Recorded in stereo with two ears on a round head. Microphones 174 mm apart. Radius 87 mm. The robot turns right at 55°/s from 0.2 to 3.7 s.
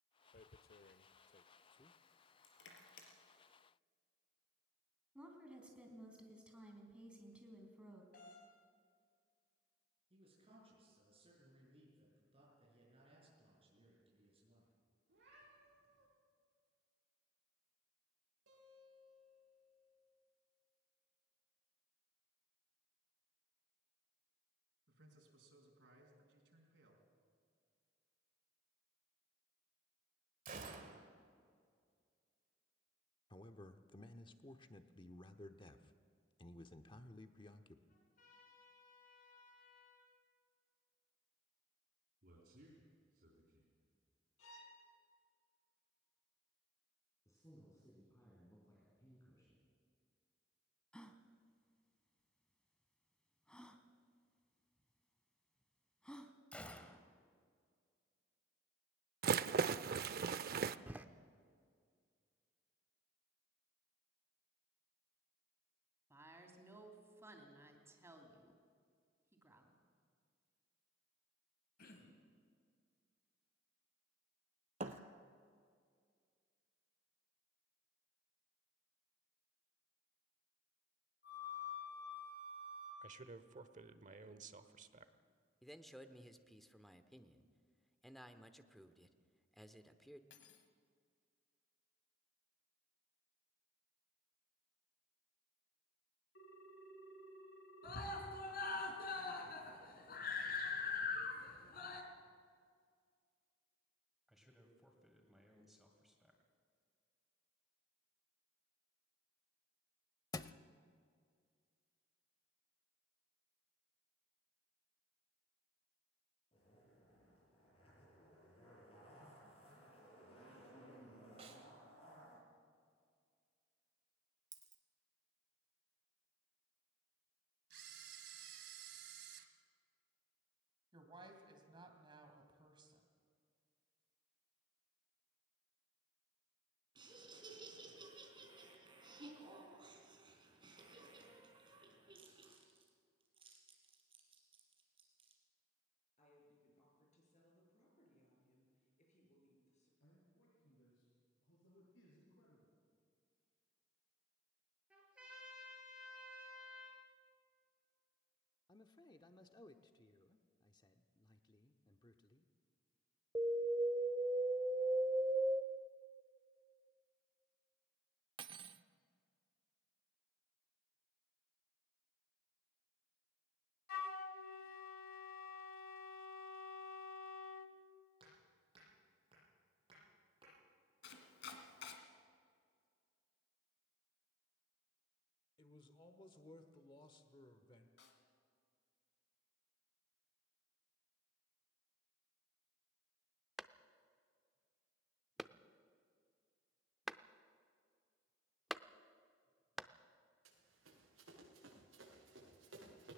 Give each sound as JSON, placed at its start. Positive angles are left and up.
{"t": 0.3, "sound": "tearing paper", "side_deg": 45, "distance_m": 0.6}
{"t": 2.4, "sound": "crushing", "side_deg": 85, "distance_m": 4.0}
{"t": 5.2, "sound": "a woman speaking", "side_deg": -5, "distance_m": 3.5}
{"t": 8.1, "sound": "a doorbell", "side_deg": 50, "distance_m": 4.5}
{"t": 10.1, "sound": "a man speaking", "side_deg": -35, "distance_m": 6.5}
{"t": 15.1, "sound": "a cat meowing", "side_deg": -70, "distance_m": 9.5}
{"t": 18.5, "sound": "a guitar", "side_deg": -85, "distance_m": 8.0}
{"t": 24.9, "sound": "a man speaking", "side_deg": -70, "distance_m": 4.5}
{"t": 30.4, "sound": "a gunshot", "side_deg": -50, "distance_m": 2.5}
{"t": 33.3, "sound": "a man speaking", "side_deg": 25, "distance_m": 0.9}
{"t": 37.9, "sound": "a trumpet", "side_deg": 50, "distance_m": 5.5}
{"t": 42.2, "sound": "a man speaking", "side_deg": -55, "distance_m": 4.0}
{"t": 44.4, "sound": "a violin", "side_deg": 80, "distance_m": 7.0}
{"t": 47.2, "sound": "a man speaking", "side_deg": 15, "distance_m": 4.5}
{"t": 50.9, "sound": "a gasp", "side_deg": 5, "distance_m": 1.3}
{"t": 56.5, "sound": "a gunshot", "side_deg": 5, "distance_m": 1.5}
{"t": 59.2, "sound": "a rattle", "side_deg": -55, "distance_m": 0.5}
{"t": 60.9, "sound": "a door slam", "side_deg": -10, "distance_m": 0.7}
{"t": 66.1, "sound": "a woman speaking", "side_deg": -15, "distance_m": 3.0}
{"t": 71.8, "sound": "throat clearing", "side_deg": 55, "distance_m": 3.0}
{"t": 74.8, "sound": "a thud", "side_deg": -40, "distance_m": 1.4}
{"t": 81.2, "sound": "a flute", "side_deg": 60, "distance_m": 6.5}
{"t": 83.0, "sound": "a man speaking", "side_deg": -45, "distance_m": 1.1}
{"t": 85.6, "sound": "a man speaking", "side_deg": 0, "distance_m": 1.0}
{"t": 90.3, "sound": "cutlery clinking", "side_deg": 65, "distance_m": 1.8}
{"t": 96.3, "sound": "a ringtone", "side_deg": 60, "distance_m": 2.5}
{"t": 97.8, "sound": "a scream", "side_deg": 55, "distance_m": 4.0}
{"t": 104.3, "sound": "a man speaking", "side_deg": 0, "distance_m": 2.5}
{"t": 110.3, "sound": "a thud", "side_deg": 20, "distance_m": 0.6}
{"t": 116.5, "sound": "a zipper", "side_deg": 35, "distance_m": 7.5}
{"t": 121.4, "sound": "a snare drum", "side_deg": -35, "distance_m": 2.0}
{"t": 124.5, "sound": "a dropped coin", "side_deg": -20, "distance_m": 1.9}
{"t": 127.7, "sound": "a camera shutter", "side_deg": -65, "distance_m": 1.6}
{"t": 130.9, "sound": "a woman speaking", "side_deg": -25, "distance_m": 3.0}
{"t": 136.9, "sound": "laughter", "side_deg": -25, "distance_m": 4.0}
{"t": 142.2, "sound": "chewing", "side_deg": -30, "distance_m": 3.5}
{"t": 146.2, "sound": "a woman speaking", "side_deg": 40, "distance_m": 7.5}
{"t": 150.0, "sound": "a man speaking", "side_deg": 80, "distance_m": 7.0}
{"t": 154.9, "sound": "a trumpet", "side_deg": -5, "distance_m": 4.5}
{"t": 158.7, "sound": "a man speaking", "side_deg": 25, "distance_m": 0.8}
{"t": 163.3, "sound": "an alarm", "side_deg": -15, "distance_m": 1.2}
{"t": 168.4, "sound": "cutlery clinking", "side_deg": -30, "distance_m": 0.6}
{"t": 173.9, "sound": "a flute", "side_deg": 50, "distance_m": 1.3}
{"t": 178.2, "sound": "hammering", "side_deg": -30, "distance_m": 9.5}
{"t": 181.0, "sound": "chopping", "side_deg": 70, "distance_m": 2.5}
{"t": 185.6, "sound": "a man speaking", "side_deg": 30, "distance_m": 1.2}
{"t": 188.0, "sound": "a snare drum", "side_deg": 70, "distance_m": 2.5}
{"t": 193.6, "sound": "a clap", "side_deg": 0, "distance_m": 0.5}
{"t": 200.4, "sound": "running footsteps", "side_deg": -85, "distance_m": 6.5}